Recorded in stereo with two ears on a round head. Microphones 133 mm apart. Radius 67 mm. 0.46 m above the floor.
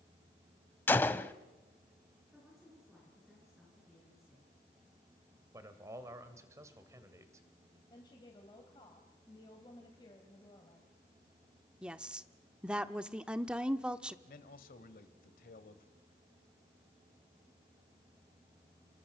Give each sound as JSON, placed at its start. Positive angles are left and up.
{"t": 0.9, "sound": "a gunshot", "side_deg": 15, "distance_m": 0.6}
{"t": 2.3, "sound": "a woman speaking", "side_deg": 0, "distance_m": 7.0}
{"t": 5.5, "sound": "a man speaking", "side_deg": -20, "distance_m": 2.0}
{"t": 7.9, "sound": "a woman speaking", "side_deg": 30, "distance_m": 2.5}
{"t": 11.8, "sound": "a woman speaking", "side_deg": -5, "distance_m": 0.7}
{"t": 14.2, "sound": "a man speaking", "side_deg": 65, "distance_m": 1.8}